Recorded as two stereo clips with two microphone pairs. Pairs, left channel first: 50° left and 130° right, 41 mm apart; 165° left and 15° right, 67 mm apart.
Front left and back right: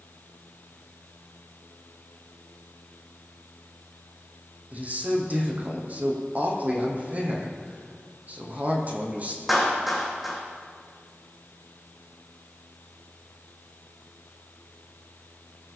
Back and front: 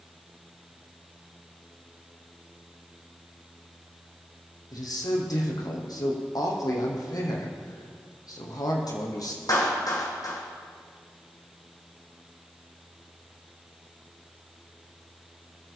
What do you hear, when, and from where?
4.7 s a man speaking: straight behind, 4 m
9.5 s a clap: 145° left, 4 m